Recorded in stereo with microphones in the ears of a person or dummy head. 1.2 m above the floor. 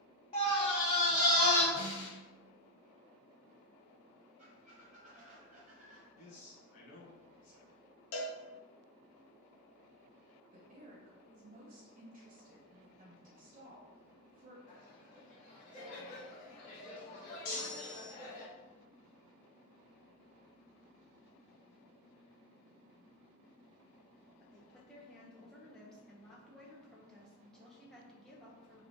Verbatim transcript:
Yes, I know, he said. But Eric was most interested in the empty stall for They put their hands over her lips and laughed away her protest until she had to give up for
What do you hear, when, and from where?
0.3 s a scream: 35° left (ahead or behind), 1.1 m
1.7 s a snare drum: 60° left (ahead or behind), 1.5 m
4.4 s a squeak: 45° right (ahead or behind), 0.7 m
6.2 s a man speaking: 40° left (ahead or behind), 1.1 m
8.1 s a cowbell: 75° left (ahead or behind), 0.5 m
10.5 s a woman speaking: 40° right (ahead or behind), 0.6 m
14.7 s laughter: 40° left (ahead or behind), 0.9 m
17.4 s a chime: 55° left (ahead or behind), 1.1 m
24.4 s a woman speaking: centre (ahead or behind), 0.6 m